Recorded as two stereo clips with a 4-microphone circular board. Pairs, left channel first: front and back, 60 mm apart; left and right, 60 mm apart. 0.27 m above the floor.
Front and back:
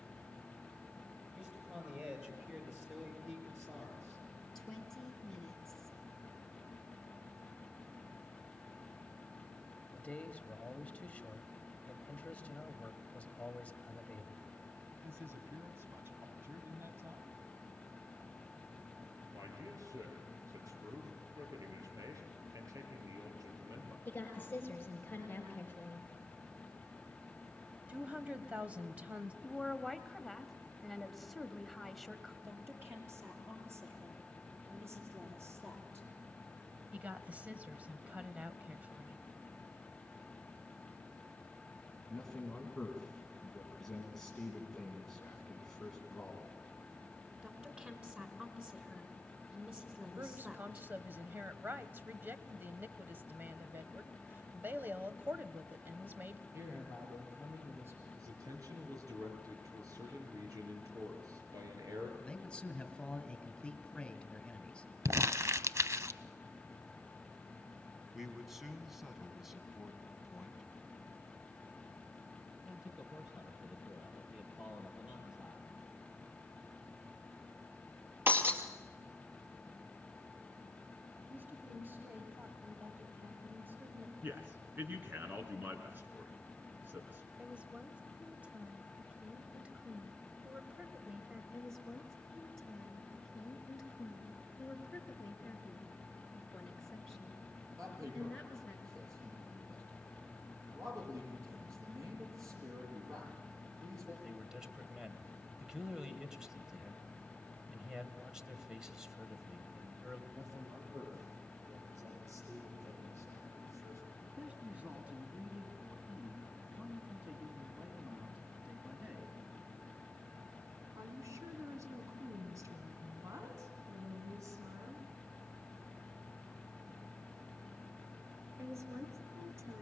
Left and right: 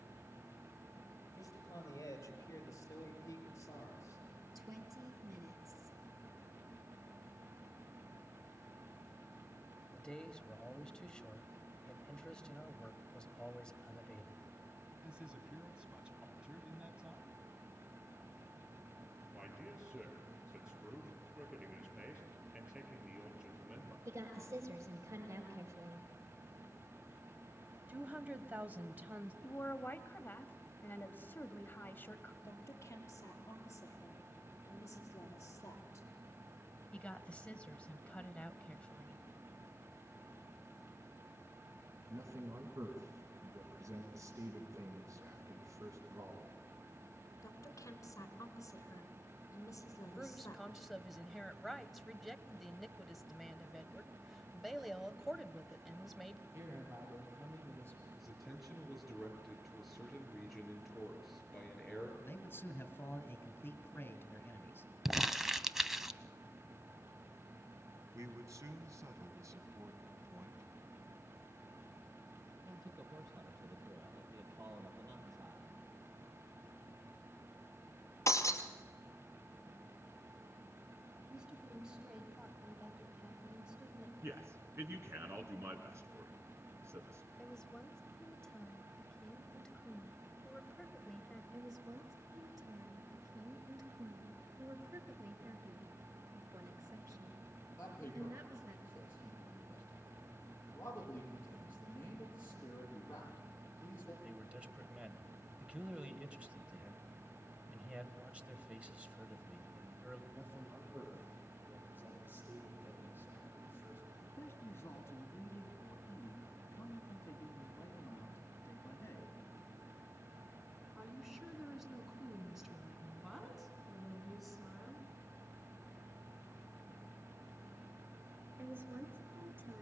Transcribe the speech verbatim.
Music on the Edge appeared the silly peak of songs. twenty minutes. The days were always too short, and interest in our work was always unabated. Has his appearance much altered in that time? My dear sir, said Scrooge, quickening his pace and taking the old gentleman. He got the scissors and cut it out carefully. Two hundred thousand tons. He wore a white cravat and an absurdly high shirt collar. Doctor Kemp sat opposite him, and Missus Lennox slept. He got the scissors and cut it out carefully. Nothing on earth could represent the state of things after the first brawl. Doctor Kemp sat opposite her, and Missus Lennox Bruce, slept. Conscious of his inherent rights, rejected the iniquitous demand of Edward. Baliol accorded with it and was made. Here, however, Fleming was. His attention was directed to a certain region in Taurus by an Arab. They would soon have fallen a complete prey to their enemies. We would soon settle this important point. Sam took a horse hunter for the tour, as if he had fallen off a mountaintop. Mister Bloom swayed thoughtfully. Doctor Kemp understood him. Yes, if you can, I'll do my best for you, said the... There was once upon a time a king and queen who were perfectly happy. There was once upon a time a king and queen who were perfectly happy, with one exception. And that was Alexis. Probably contains the name of the spirit who died. Please hold. They were desperate men, peculiarly interesting to him, and he had watched their faces furtively in the early... Nothing on earth could represent the state of things after the first... This results in reading or eating one contiguous right amount day by day. Are you sure there is no clue, Mister Lincoln? What? Little Bruce smiled. There was once upon a time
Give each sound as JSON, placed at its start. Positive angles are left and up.
{"t": 1.4, "sound": "a man speaking", "azimuth_deg": 120, "distance_m": 6.0}
{"t": 4.5, "sound": "a woman speaking", "azimuth_deg": -80, "distance_m": 4.0}
{"t": 9.9, "sound": "a man speaking", "azimuth_deg": 30, "distance_m": 1.1}
{"t": 15.0, "sound": "a man speaking", "azimuth_deg": -160, "distance_m": 1.7}
{"t": 19.3, "sound": "a man speaking", "azimuth_deg": -165, "distance_m": 5.0}
{"t": 24.1, "sound": "a woman speaking", "azimuth_deg": -60, "distance_m": 4.5}
{"t": 27.9, "sound": "a woman speaking", "azimuth_deg": -135, "distance_m": 1.2}
{"t": 29.4, "sound": "a woman speaking", "azimuth_deg": 90, "distance_m": 1.3}
{"t": 32.4, "sound": "a woman speaking", "azimuth_deg": 135, "distance_m": 4.5}
{"t": 36.9, "sound": "a woman speaking", "azimuth_deg": 140, "distance_m": 1.1}
{"t": 42.1, "sound": "a man speaking", "azimuth_deg": -80, "distance_m": 2.5}
{"t": 47.4, "sound": "a woman speaking", "azimuth_deg": 110, "distance_m": 3.0}
{"t": 50.1, "sound": "a woman speaking", "azimuth_deg": 180, "distance_m": 1.0}
{"t": 56.5, "sound": "a man speaking", "azimuth_deg": -135, "distance_m": 5.5}
{"t": 58.1, "sound": "a man speaking", "azimuth_deg": 180, "distance_m": 5.0}
{"t": 62.2, "sound": "a man speaking", "azimuth_deg": 65, "distance_m": 1.8}
{"t": 65.0, "sound": "crumpling", "azimuth_deg": -175, "distance_m": 0.8}
{"t": 68.1, "sound": "a man speaking", "azimuth_deg": -95, "distance_m": 2.0}
{"t": 72.6, "sound": "a man speaking", "azimuth_deg": -105, "distance_m": 5.5}
{"t": 78.3, "sound": "breaking glass", "azimuth_deg": 130, "distance_m": 2.5}
{"t": 81.3, "sound": "a woman speaking", "azimuth_deg": -160, "distance_m": 1.7}
{"t": 84.2, "sound": "a man speaking", "azimuth_deg": -125, "distance_m": 3.0}
{"t": 87.4, "sound": "a woman speaking", "azimuth_deg": 150, "distance_m": 1.0}
{"t": 91.5, "sound": "a woman speaking", "azimuth_deg": -80, "distance_m": 4.5}
{"t": 97.8, "sound": "a man speaking", "azimuth_deg": 145, "distance_m": 8.0}
{"t": 104.2, "sound": "a man speaking", "azimuth_deg": -120, "distance_m": 1.5}
{"t": 110.3, "sound": "a man speaking", "azimuth_deg": -145, "distance_m": 8.5}
{"t": 114.2, "sound": "a man speaking", "azimuth_deg": 120, "distance_m": 1.9}
{"t": 121.0, "sound": "a woman speaking", "azimuth_deg": -175, "distance_m": 3.0}
{"t": 123.2, "sound": "a woman speaking", "azimuth_deg": 180, "distance_m": 2.5}
{"t": 128.6, "sound": "a woman speaking", "azimuth_deg": -145, "distance_m": 3.5}